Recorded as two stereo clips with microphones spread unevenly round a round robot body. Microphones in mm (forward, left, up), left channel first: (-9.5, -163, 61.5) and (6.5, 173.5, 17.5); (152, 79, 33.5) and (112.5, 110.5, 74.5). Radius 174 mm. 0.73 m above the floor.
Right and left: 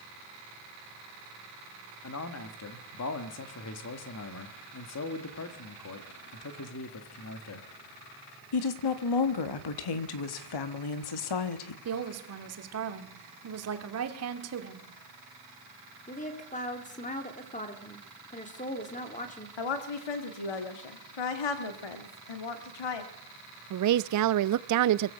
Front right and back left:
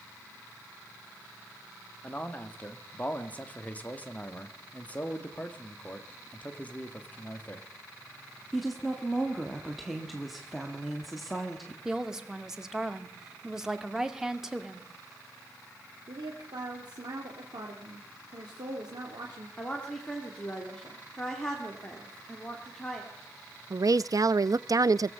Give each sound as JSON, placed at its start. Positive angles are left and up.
{"t": 2.0, "sound": "a man speaking", "azimuth_deg": -45, "distance_m": 1.7}
{"t": 8.5, "sound": "a woman speaking", "azimuth_deg": -105, "distance_m": 1.4}
{"t": 11.8, "sound": "a woman speaking", "azimuth_deg": 45, "distance_m": 2.0}
{"t": 16.1, "sound": "a woman speaking", "azimuth_deg": -165, "distance_m": 2.5}
{"t": 19.6, "sound": "a woman speaking", "azimuth_deg": -100, "distance_m": 1.7}
{"t": 23.7, "sound": "a woman speaking", "azimuth_deg": 85, "distance_m": 0.6}